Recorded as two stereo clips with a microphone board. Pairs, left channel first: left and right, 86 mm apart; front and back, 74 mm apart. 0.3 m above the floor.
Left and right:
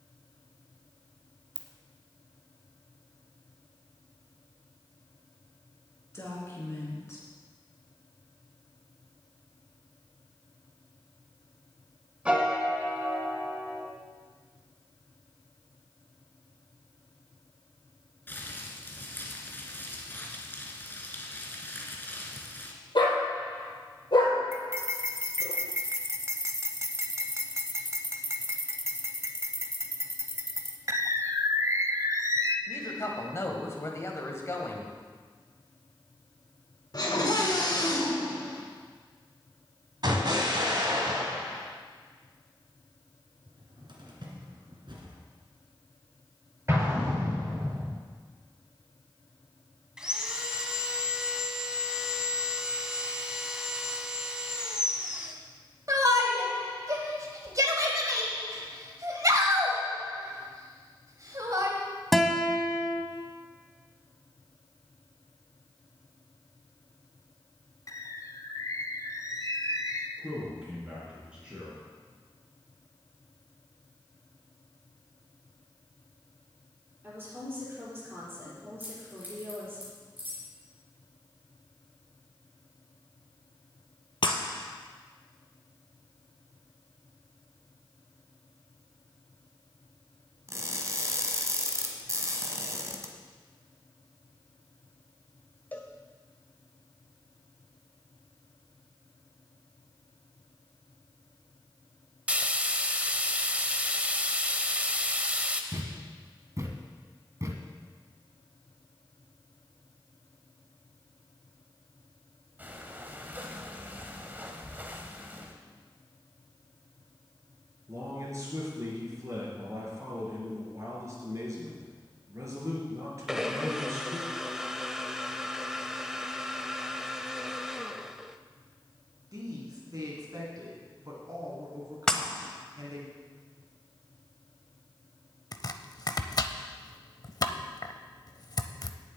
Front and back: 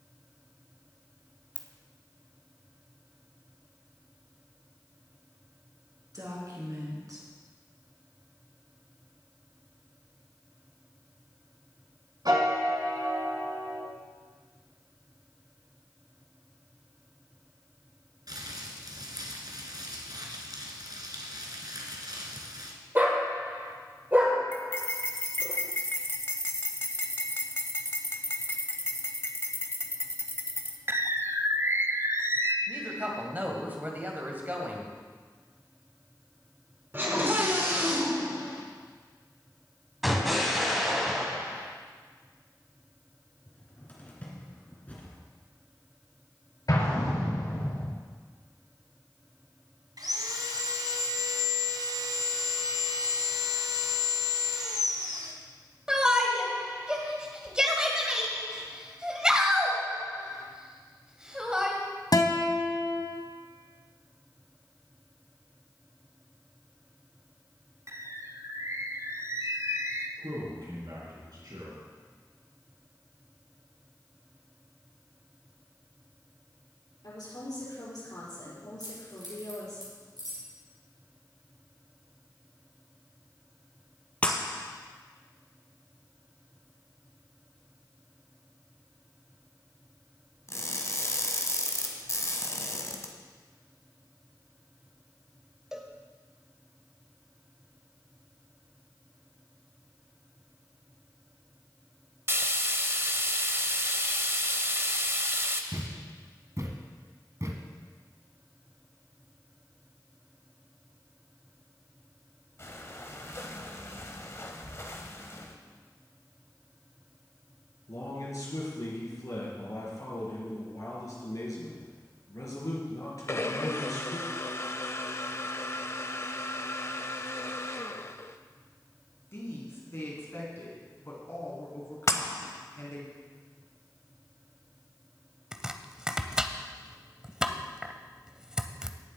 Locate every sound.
1.6 s a ringtone: 70° right, 1.2 m
6.1 s a woman speaking: 145° left, 3.5 m
12.2 s a piano: 165° right, 2 m
18.3 s crumpling: 155° left, 1.7 m
22.9 s a dog barking: 115° left, 3.5 m
24.5 s cutlery clinking: 45° right, 0.9 m
30.9 s a bird: 135° right, 0.6 m
32.7 s a woman speaking: 130° left, 1.8 m
36.9 s a scream: 120° left, 4 m
40.0 s an explosion: 90° right, 2.5 m
43.5 s a cupboard door: 70° right, 2.5 m
46.7 s an explosion: 30° right, 5.5 m
50.0 s sawing: 170° right, 1.4 m
55.9 s a shout: 105° right, 1.5 m
62.1 s a guitar: straight ahead, 1.6 m
67.9 s a bird: 135° left, 0.8 m
70.2 s a man speaking: 165° right, 4.5 m
77.0 s a woman speaking: 25° right, 6 m
78.8 s keys jangling: 155° right, 3.5 m
84.2 s breaking glass: 70° left, 1.7 m
90.5 s crushing: 40° right, 1.3 m
95.7 s a cowbell: 115° left, 1.2 m
102.3 s frying: 155° right, 0.7 m
105.7 s a thud: 140° right, 1.3 m
112.6 s breathing: 30° right, 1.2 m
117.9 s a man speaking: 40° right, 4 m
123.3 s a blender: 10° right, 0.5 m
129.3 s a woman speaking: 50° right, 3.5 m
132.1 s breaking glass: 10° left, 0.9 m
135.5 s chopping: 105° left, 0.6 m